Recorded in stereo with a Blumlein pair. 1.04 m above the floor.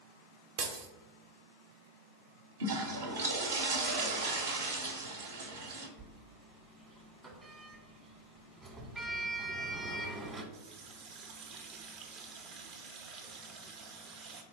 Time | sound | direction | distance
0.6 | breaking glass | 50° right | 0.8 m
2.6 | a toilet flushing | 65° right | 0.8 m
6.0 | a sliding door | 15° right | 0.8 m
10.5 | a running tap | 35° right | 0.6 m